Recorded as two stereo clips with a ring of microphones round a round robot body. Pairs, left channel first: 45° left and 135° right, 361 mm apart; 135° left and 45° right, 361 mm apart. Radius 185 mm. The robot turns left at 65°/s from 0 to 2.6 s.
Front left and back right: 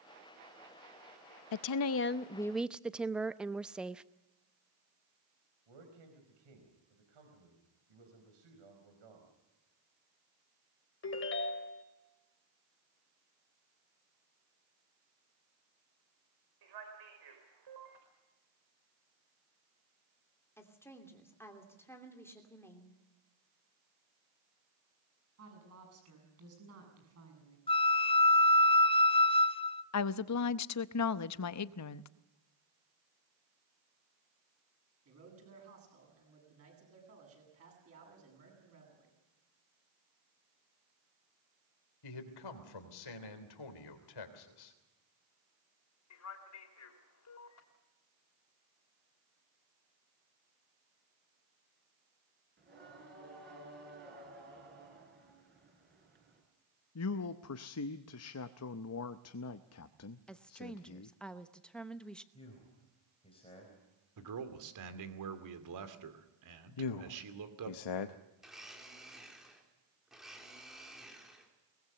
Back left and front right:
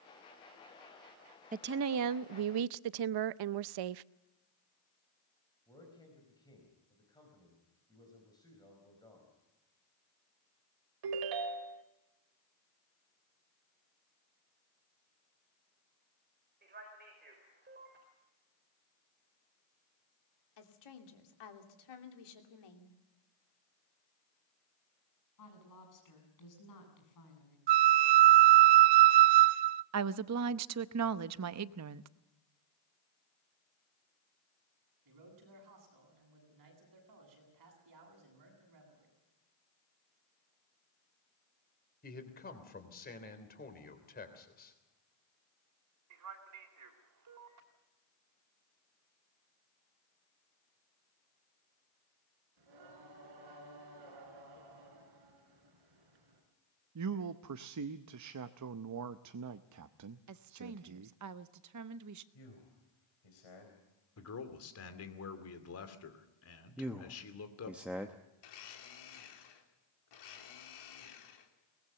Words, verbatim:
At ten a.m., we reached the timber and were safe. Word came to the king that the company he was in pursuit of were gone. As strangers, I was determined we should remain. Potted lobster does not define a race. I was obliged to acknowledge my ignorance. They rode to their hostel, and with the knights of their fellowship passed the hours in mirth and revelry. He had come from San Antonio, Texas. He's right beneath you. You will proceed to Chateau Noir tonight, Captain. As strangers, I was determined we should... You, he said. The girl was standing where we had left her, and you, as she looked up... he said.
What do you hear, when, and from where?
1.5 s a woman speaking: 25° left, 0.6 m; by 4.0 s 50° right, 0.6 m
5.7 s a man speaking: 145° right, 4.5 m
11.0 s a ringtone: 15° right, 1.6 m
16.6 s a man speaking: 110° right, 4.5 m
20.6 s a woman speaking: 130° left, 3 m
25.4 s a woman speaking: 175° left, 7.5 m
27.7 s a flute: 30° right, 0.6 m
29.9 s a woman speaking: straight ahead, 0.7 m
35.0 s a man speaking: 80° right, 9 m
42.0 s a man speaking: 70° left, 3 m
46.1 s a man speaking: straight ahead, 3 m
52.6 s singing: 70° right, 4.5 m
57.0 s a man speaking: 5° right, 0.7 m
60.3 s a woman speaking: 40° right, 1.0 m
62.3 s a man speaking: 120° left, 4.5 m
64.2 s a man speaking: 175° right, 2.5 m
66.8 s a man speaking: 40° left, 0.8 m
68.4 s a blender: 135° left, 3 m